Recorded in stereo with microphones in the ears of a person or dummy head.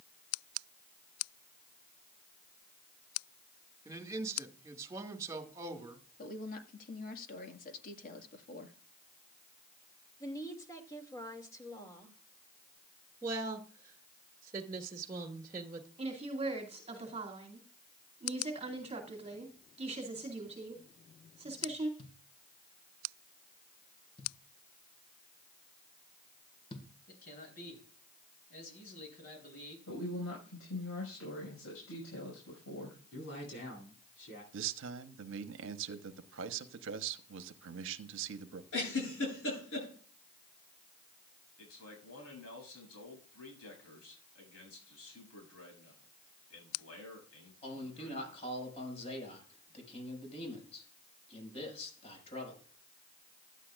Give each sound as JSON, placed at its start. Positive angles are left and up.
{"t": 3.9, "sound": "a man speaking", "side_deg": -20, "distance_m": 2.0}
{"t": 6.2, "sound": "a woman speaking", "side_deg": 45, "distance_m": 2.0}
{"t": 10.2, "sound": "a woman speaking", "side_deg": 15, "distance_m": 2.5}
{"t": 13.2, "sound": "a woman speaking", "side_deg": -20, "distance_m": 1.5}
{"t": 16.0, "sound": "a woman speaking", "side_deg": -25, "distance_m": 2.5}
{"t": 22.0, "sound": "a thud", "side_deg": 25, "distance_m": 1.7}
{"t": 27.1, "sound": "a man speaking", "side_deg": 50, "distance_m": 9.0}
{"t": 29.9, "sound": "a woman speaking", "side_deg": 80, "distance_m": 6.5}
{"t": 33.1, "sound": "a man speaking", "side_deg": 70, "distance_m": 9.5}
{"t": 34.5, "sound": "a man speaking", "side_deg": -65, "distance_m": 1.1}
{"t": 38.7, "sound": "a giggle", "side_deg": 75, "distance_m": 9.5}
{"t": 41.6, "sound": "a man speaking", "side_deg": 85, "distance_m": 7.5}
{"t": 47.6, "sound": "a man speaking", "side_deg": 35, "distance_m": 6.5}